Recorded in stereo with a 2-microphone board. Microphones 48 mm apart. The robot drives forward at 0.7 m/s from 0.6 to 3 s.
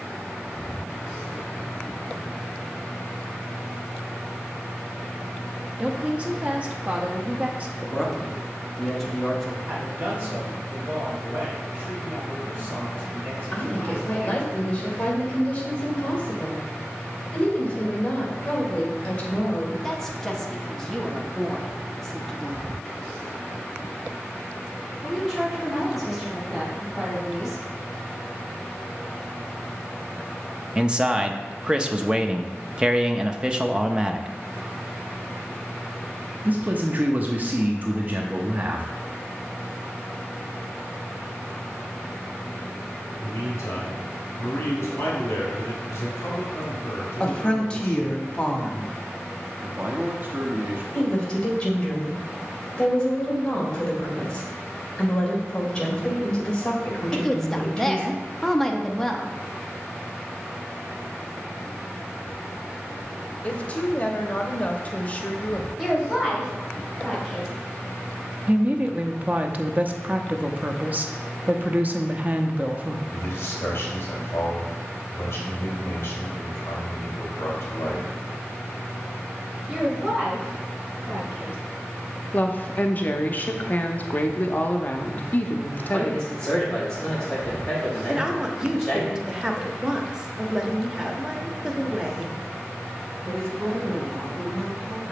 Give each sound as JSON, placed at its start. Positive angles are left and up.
{"t": 5.8, "sound": "a woman speaking", "side_deg": -30, "distance_m": 0.8}
{"t": 7.8, "sound": "a man speaking", "side_deg": 5, "distance_m": 1.4}
{"t": 9.7, "sound": "a man speaking", "side_deg": -35, "distance_m": 3.5}
{"t": 13.5, "sound": "a woman speaking", "side_deg": 30, "distance_m": 2.0}
{"t": 19.8, "sound": "a woman speaking", "side_deg": 10, "distance_m": 1.2}
{"t": 25.0, "sound": "a woman speaking", "side_deg": -5, "distance_m": 3.5}
{"t": 30.8, "sound": "a man speaking", "side_deg": -20, "distance_m": 0.6}
{"t": 36.5, "sound": "a man speaking", "side_deg": -35, "distance_m": 0.7}
{"t": 43.2, "sound": "a man speaking", "side_deg": 70, "distance_m": 3.0}
{"t": 47.2, "sound": "a woman speaking", "side_deg": 20, "distance_m": 1.0}
{"t": 49.6, "sound": "a man speaking", "side_deg": -40, "distance_m": 0.8}
{"t": 50.9, "sound": "a woman speaking", "side_deg": 20, "distance_m": 2.0}
{"t": 57.1, "sound": "a woman speaking", "side_deg": 10, "distance_m": 0.7}
{"t": 63.4, "sound": "a woman speaking", "side_deg": 30, "distance_m": 0.9}
{"t": 65.8, "sound": "a woman speaking", "side_deg": -10, "distance_m": 2.5}
{"t": 68.5, "sound": "a woman speaking", "side_deg": -35, "distance_m": 0.6}
{"t": 73.1, "sound": "a man speaking", "side_deg": 60, "distance_m": 2.5}
{"t": 79.7, "sound": "a woman speaking", "side_deg": -30, "distance_m": 3.0}
{"t": 82.3, "sound": "a woman speaking", "side_deg": 35, "distance_m": 0.7}
{"t": 85.9, "sound": "a man speaking", "side_deg": 15, "distance_m": 3.5}
{"t": 88.1, "sound": "a woman speaking", "side_deg": -20, "distance_m": 0.9}
{"t": 93.2, "sound": "a woman speaking", "side_deg": -45, "distance_m": 3.0}